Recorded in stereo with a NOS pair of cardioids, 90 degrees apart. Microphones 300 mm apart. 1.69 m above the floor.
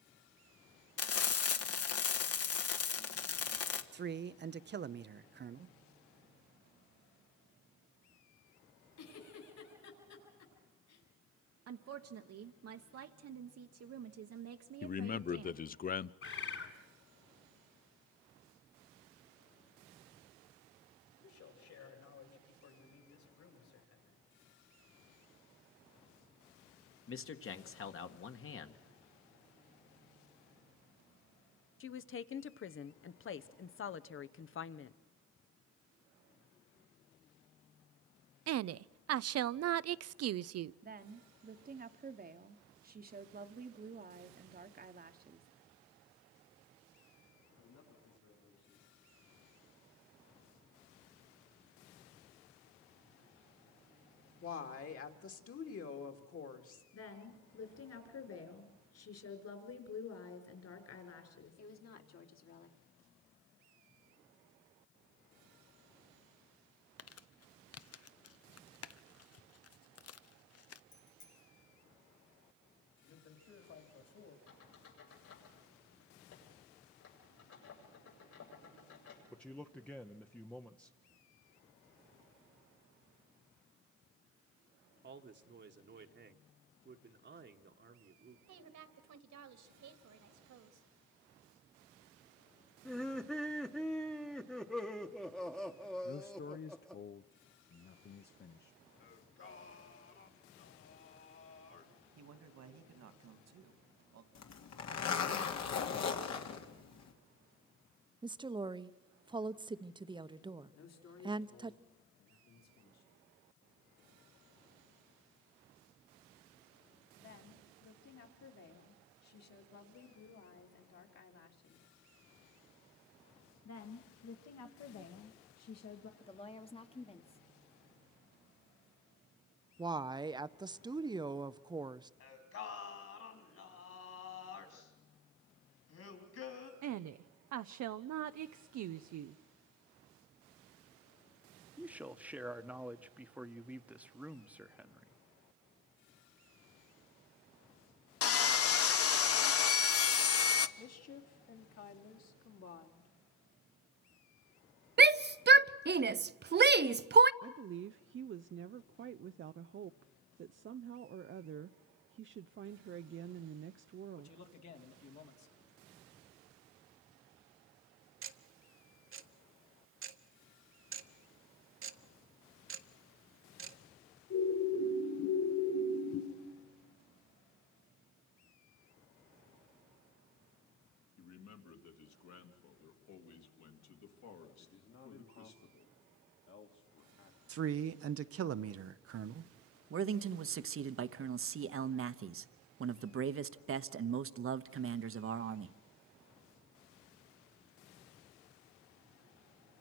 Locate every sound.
1.0 s frying: 50° left, 1.5 m
3.9 s a man speaking: 35° right, 0.7 m
9.0 s a giggle: 65° left, 8.5 m
11.7 s a woman speaking: 55° right, 1.1 m
14.8 s a man speaking: 30° left, 0.6 m
16.2 s a bird: 45° left, 3.5 m
21.2 s a man speaking: 70° left, 8.5 m
27.1 s a man speaking: 45° left, 1.8 m
31.8 s a woman speaking: 45° left, 0.9 m
38.5 s a woman speaking: 55° right, 0.6 m
40.8 s a woman speaking: 30° right, 1.2 m
47.6 s a man speaking: 65° left, 8.5 m
54.4 s a woman speaking: 50° left, 2.5 m
56.9 s a woman speaking: 55° left, 5 m
61.6 s a woman speaking: 60° left, 3.5 m
67.0 s crumpling: 55° left, 0.8 m
70.9 s a bicycle bell: 60° left, 7.5 m
73.0 s a man speaking: 55° left, 4 m
74.5 s a squeak: 70° left, 8.5 m
79.3 s a man speaking: 5° left, 0.8 m
85.0 s a man speaking: 35° right, 1.4 m
88.5 s a woman speaking: 70° right, 2.5 m
92.8 s laughter: straight ahead, 1.3 m
96.0 s a man speaking: 35° left, 0.7 m
99.0 s singing: 45° left, 2.5 m
102.2 s a man speaking: 60° right, 2 m
104.3 s a zipper: 65° left, 2.5 m
108.2 s a woman speaking: 15° right, 1.0 m
110.7 s a man speaking: 60° left, 3.5 m
117.2 s a woman speaking: 60° left, 3.5 m
123.7 s a woman speaking: 60° left, 2.0 m
126.2 s a woman speaking: 20° left, 1.4 m
129.8 s a woman speaking: 15° right, 0.6 m
132.2 s singing: 55° left, 4 m
136.8 s a woman speaking: 65° right, 0.7 m
141.8 s a man speaking: 5° right, 1.2 m
148.2 s sawing: 50° left, 1.0 m
150.8 s a woman speaking: 60° left, 3 m
155.0 s a shout: 35° right, 0.6 m
157.4 s a woman speaking: 45° right, 0.6 m
164.2 s a man speaking: 65° left, 2.5 m
168.2 s ticking: 45° right, 1.1 m
174.3 s a siren: 55° left, 5 m
181.2 s a man speaking: 60° left, 2.5 m
184.6 s a man speaking: 45° left, 2 m
187.5 s a man speaking: 50° right, 0.8 m
189.9 s a man speaking: 45° right, 1.0 m